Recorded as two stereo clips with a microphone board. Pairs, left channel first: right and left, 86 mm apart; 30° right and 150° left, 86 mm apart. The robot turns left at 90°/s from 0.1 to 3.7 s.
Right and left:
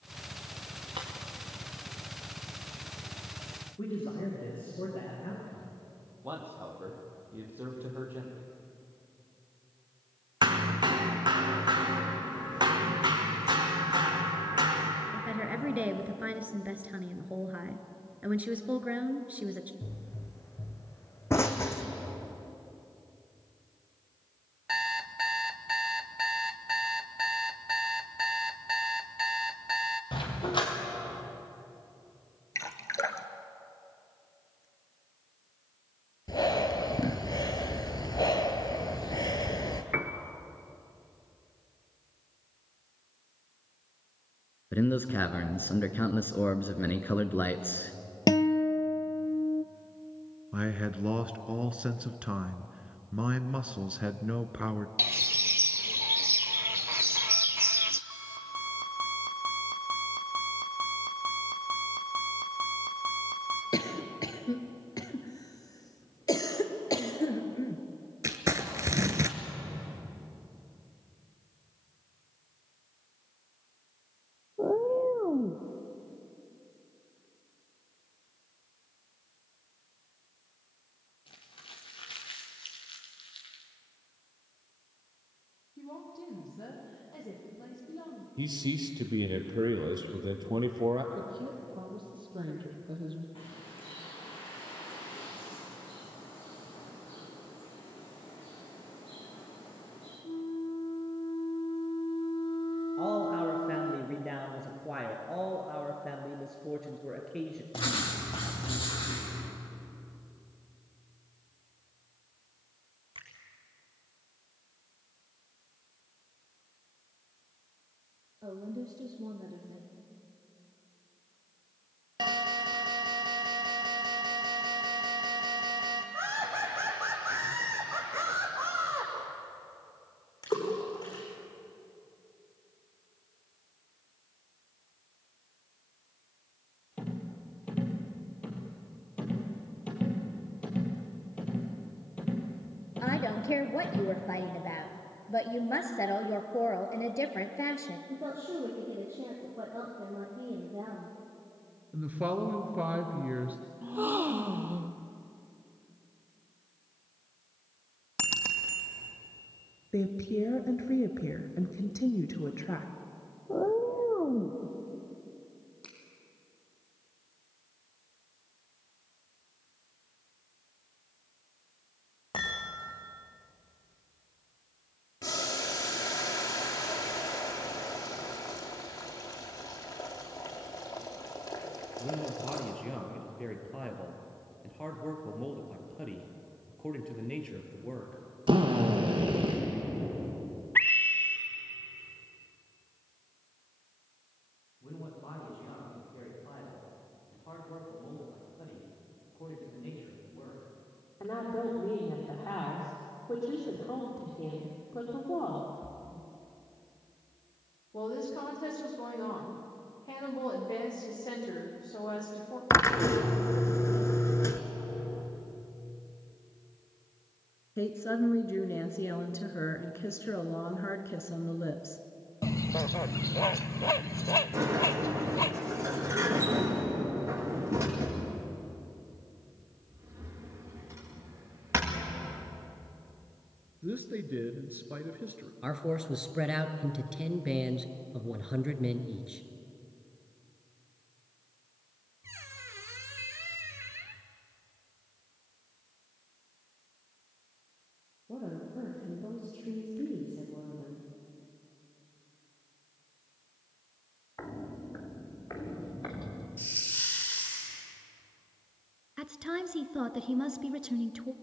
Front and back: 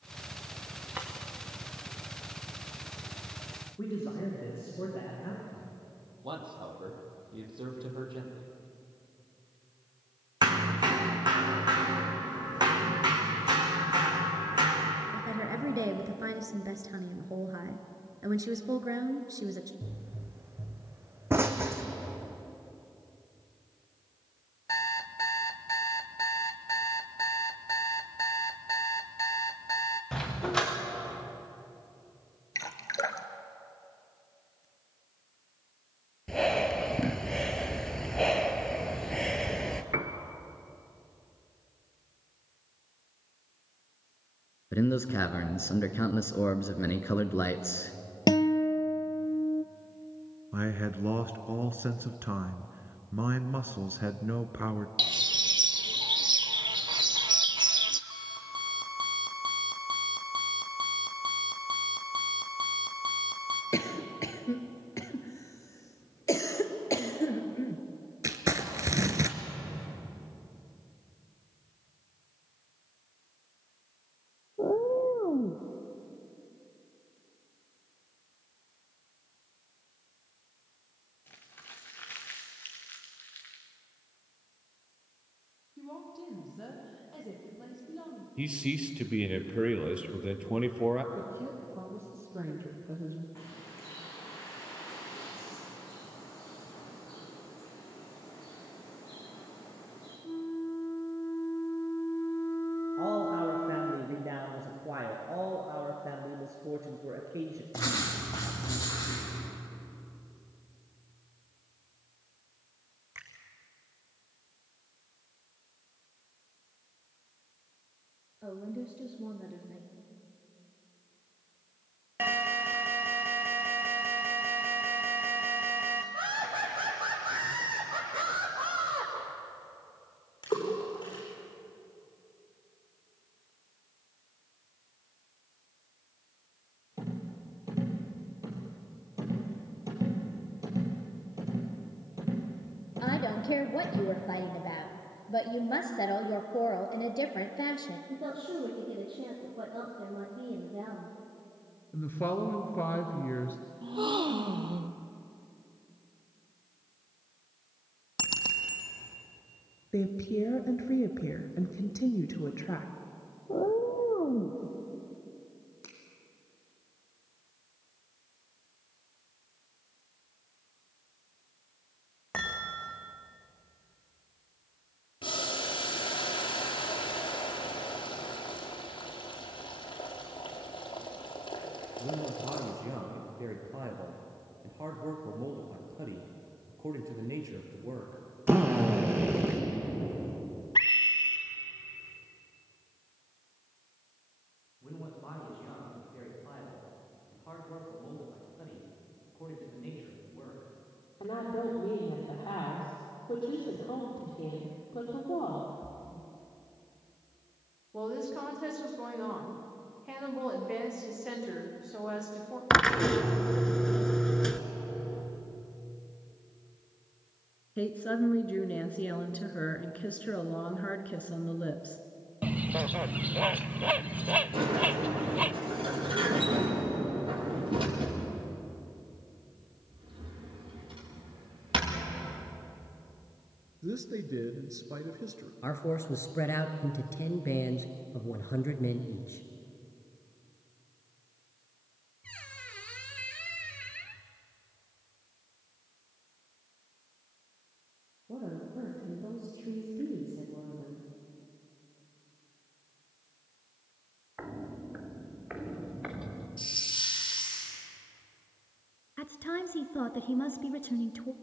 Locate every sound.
1.0 s breaking glass: 80° left, 4 m; by 1.1 s 70° left, 4 m
3.8 s a man speaking: 90° right, 7 m
6.2 s a man speaking: 155° left, 5.5 m
10.4 s hammering: 120° left, 4 m
15.1 s a woman speaking: 155° left, 2.0 m
19.8 s a pop: 150° right, 2 m
24.7 s an alarm clock: 10° left, 1.0 m
30.1 s a dog barking: 115° right, 6 m
32.5 s dripping: 55° right, 1.4 m
36.3 s breathing: 110° right, 1.3 m
39.9 s a piano: 145° left, 1.2 m
44.7 s a man speaking: 50° right, 1.2 m
48.3 s a guitar: 55° right, 0.6 m
50.5 s a man speaking: 150° left, 1.2 m
55.0 s a bird: 145° left, 0.7 m
58.1 s an alarm clock: 155° left, 2.5 m
63.7 s a cough: 70° right, 2 m
68.2 s crumpling: 125° left, 1.6 m
74.6 s a cat meowing: 10° left, 1.0 m
81.3 s crumpling: 95° right, 3.5 m
85.8 s a woman speaking: 120° right, 5.5 m
88.4 s a man speaking: 75° left, 2.5 m
91.1 s a woman speaking: 95° left, 4 m
93.3 s a bird: 90° right, 8.5 m
100.2 s a flute: 95° right, 0.9 m
103.0 s a man speaking: 175° right, 2.5 m
107.7 s writing: 80° right, 8.5 m
113.2 s a finger snap: 95° left, 7 m
118.4 s a woman speaking: 75° left, 2.5 m
122.2 s an alarm: 90° left, 1.6 m
126.1 s laughter: 150° left, 6.5 m
130.4 s a splash: 60° right, 8.5 m
137.0 s a rattle: 165° right, 4 m
143.0 s a woman speaking: 45° right, 2 m
148.1 s a woman speaking: 150° left, 4 m
151.9 s a woman speaking: 25° left, 2 m
153.8 s a gasp: 155° left, 1.3 m
158.2 s a bicycle bell: 20° right, 3 m
159.9 s a woman speaking: 60° right, 2 m
163.5 s a cat meowing: 30° right, 1.9 m
165.8 s a finger snap: 90° right, 4 m
172.3 s a chime: 105° right, 5 m
175.2 s boiling: 45° right, 5 m
182.0 s a man speaking: 170° right, 3 m
188.5 s a drill: 90° left, 4.5 m
190.8 s a scream: 25° right, 3 m
194.8 s a man speaking: 105° right, 9.5 m
201.2 s a woman speaking: 45° right, 5 m
205.8 s a splash: 5° left, 2 m
207.9 s a woman speaking: 125° right, 7 m
212.7 s a drill: 110° right, 1.5 m
217.8 s a woman speaking: 85° right, 1.9 m
222.4 s a bird: 140° right, 0.6 m
224.5 s a sliding door: 150° left, 8 m
228.0 s a drawer: 150° left, 8.5 m
233.8 s a man speaking: 145° left, 1.8 m
235.6 s a man speaking: 10° left, 2 m
242.2 s a squeak: 40° left, 1.5 m
248.3 s a woman speaking: 160° right, 4.5 m
254.4 s footsteps: 140° right, 3.5 m; by 256.5 s 125° right, 4.5 m
256.6 s a hiss: 25° right, 4 m
259.2 s a woman speaking: 15° left, 1.3 m